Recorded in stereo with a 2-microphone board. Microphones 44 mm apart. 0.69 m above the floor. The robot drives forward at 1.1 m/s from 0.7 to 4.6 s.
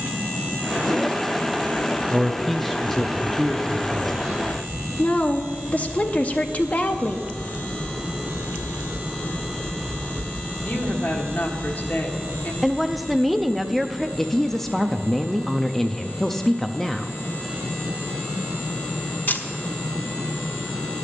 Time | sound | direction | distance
2.1 | a man speaking | 5° left (ahead or behind) | 0.9 m
5.0 | a woman speaking | 35° left (ahead or behind) | 0.6 m
10.6 | a woman speaking | 40° left (ahead or behind) | 1.5 m
12.6 | a woman speaking | centre (ahead or behind) | 0.5 m
14.2 | a woman speaking | 5° left (ahead or behind) | 0.5 m
19.3 | a camera shutter | 45° left (ahead or behind) | 1.1 m